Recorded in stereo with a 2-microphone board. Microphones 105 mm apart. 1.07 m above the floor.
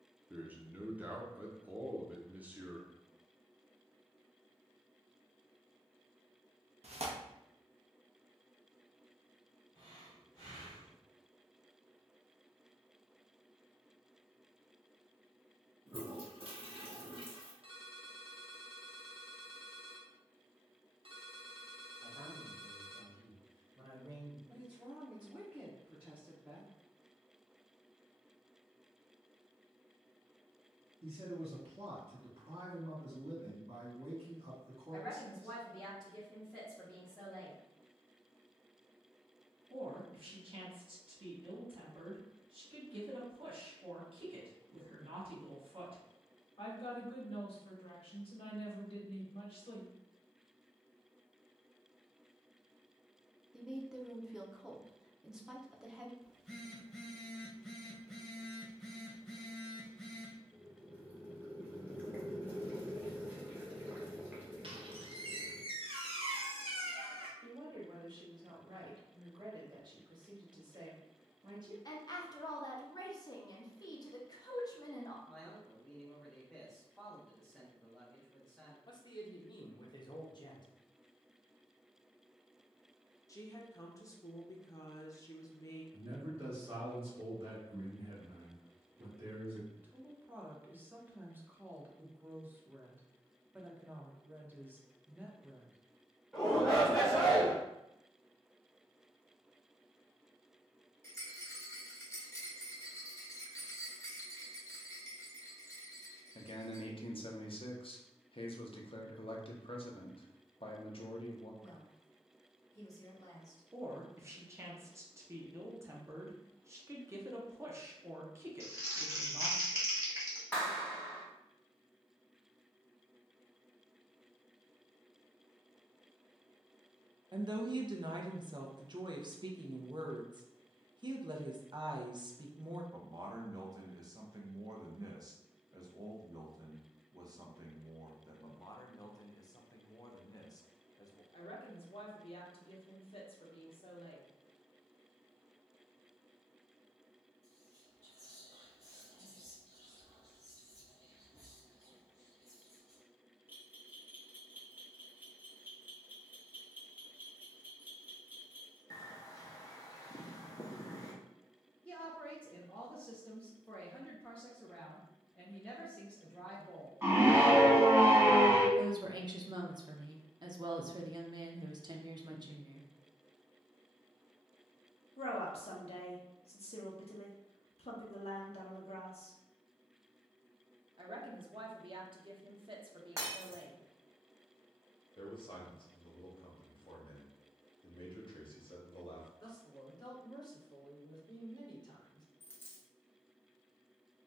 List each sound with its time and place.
0.3 s a man speaking: 15° right (ahead or behind), 0.5 m
6.8 s tearing paper: 85° right, 0.6 m
9.8 s breathing: 40° left (ahead or behind), 1.0 m
15.9 s a toilet flushing: 60° right (ahead or behind), 1.2 m
17.6 s a ringtone: 60° right (ahead or behind), 0.6 m
22.0 s a man speaking: 35° right (ahead or behind), 1.2 m
24.5 s a woman speaking: 10° right (ahead or behind), 0.5 m
31.0 s a man speaking: 65° right (ahead or behind), 1.6 m
34.9 s a woman speaking: 10° left (ahead or behind), 1.0 m
39.7 s a woman speaking: 60° right (ahead or behind), 1.3 m
46.6 s a woman speaking: 65° left (ahead or behind), 1.1 m
53.5 s a woman speaking: 5° right (ahead or behind), 0.5 m
56.2 s a phone buzzing: centre (ahead or behind), 0.8 m
60.5 s boiling: 20° right (ahead or behind), 0.8 m
64.6 s a squeak: 60° right (ahead or behind), 0.7 m
67.4 s a woman speaking: 45° right (ahead or behind), 1.1 m
71.8 s a woman speaking: 40° left (ahead or behind), 0.7 m
75.3 s a man speaking: 5° left (ahead or behind), 0.7 m
78.9 s a man speaking: 45° left (ahead or behind), 0.7 m
83.3 s a woman speaking: 30° left (ahead or behind), 0.6 m
85.9 s a man speaking: 60° right (ahead or behind), 1.0 m
89.8 s a woman speaking: 20° right (ahead or behind), 0.8 m
96.3 s a shout: centre (ahead or behind), 1.1 m
101.0 s a rattle: 25° left (ahead or behind), 1.2 m
106.3 s a man speaking: 60° left (ahead or behind), 0.6 m
111.6 s a woman speaking: 30° left (ahead or behind), 1.2 m
113.7 s a woman speaking: 25° right (ahead or behind), 0.6 m
118.6 s crumpling: 25° right (ahead or behind), 0.9 m
120.5 s a clap: 10° left (ahead or behind), 1.4 m
127.3 s a woman speaking: 45° right (ahead or behind), 0.5 m
132.9 s a man speaking: 40° right (ahead or behind), 0.6 m
138.4 s a man speaking: 35° left (ahead or behind), 0.5 m
141.3 s a woman speaking: 65° left (ahead or behind), 0.7 m
147.4 s whispering: 35° right (ahead or behind), 0.9 m
153.5 s a bell: 15° right (ahead or behind), 0.6 m
158.9 s a bird: 35° left (ahead or behind), 0.6 m
161.8 s a woman speaking: 10° left (ahead or behind), 0.6 m
167.0 s a scream: 25° right (ahead or behind), 1.0 m
168.8 s a woman speaking: 45° right (ahead or behind), 0.5 m
175.2 s a woman speaking: 75° left (ahead or behind), 0.6 m
181.0 s a woman speaking: 55° right (ahead or behind), 0.6 m
183.2 s breaking glass: 30° right (ahead or behind), 1.0 m
185.2 s a man speaking: 55° left (ahead or behind), 0.9 m
189.4 s a man speaking: 45° left (ahead or behind), 1.0 m
192.4 s a dropped coin: 20° left (ahead or behind), 0.7 m